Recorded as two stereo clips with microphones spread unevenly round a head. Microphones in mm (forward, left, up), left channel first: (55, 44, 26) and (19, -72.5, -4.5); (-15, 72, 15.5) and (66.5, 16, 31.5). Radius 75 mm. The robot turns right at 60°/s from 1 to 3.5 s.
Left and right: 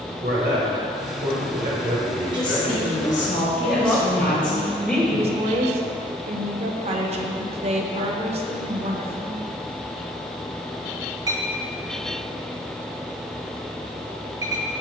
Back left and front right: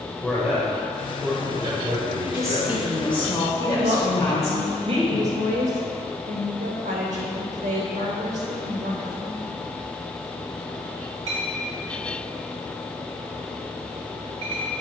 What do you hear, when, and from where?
0.2 s a man speaking: 135° right, 1.7 m; by 3.4 s 5° left, 1.7 m
2.4 s a woman speaking: 20° left, 1.6 m; by 4.7 s 85° left, 1.6 m
3.7 s a woman speaking: 15° right, 1.7 m
5.1 s a woman speaking: 70° right, 1.0 m
11.3 s a clink: 45° right, 1.6 m